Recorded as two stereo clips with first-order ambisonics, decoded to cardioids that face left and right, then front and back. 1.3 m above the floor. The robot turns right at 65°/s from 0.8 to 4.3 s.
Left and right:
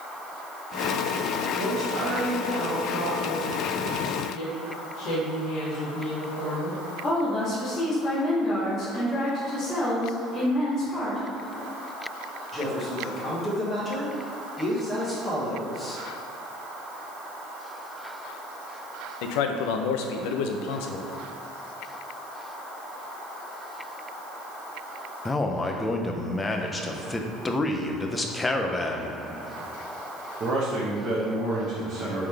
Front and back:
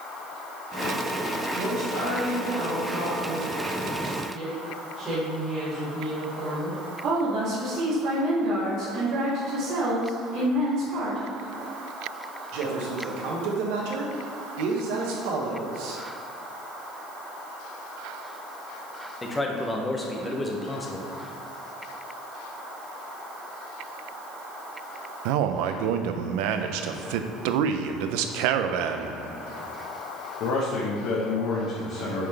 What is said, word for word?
Shaking hands with me in the corner. All of us were seized by men guards and dragged to cells in men's part. Jefferson's account of the matter is as follows. They tried to put on more speed, but it was impossible. How am I going to manage to fit three into this caravan? The rest of you head more into the center of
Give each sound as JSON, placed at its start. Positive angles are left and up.
{"t": 1.6, "sound": "a woman speaking", "azimuth_deg": -75, "distance_m": 2.0}
{"t": 7.0, "sound": "a woman speaking", "azimuth_deg": 150, "distance_m": 2.0}
{"t": 12.5, "sound": "a man speaking", "azimuth_deg": 165, "distance_m": 1.4}
{"t": 19.2, "sound": "a man speaking", "azimuth_deg": 80, "distance_m": 0.7}
{"t": 25.2, "sound": "a man speaking", "azimuth_deg": 170, "distance_m": 0.5}
{"t": 30.4, "sound": "a man speaking", "azimuth_deg": -30, "distance_m": 1.3}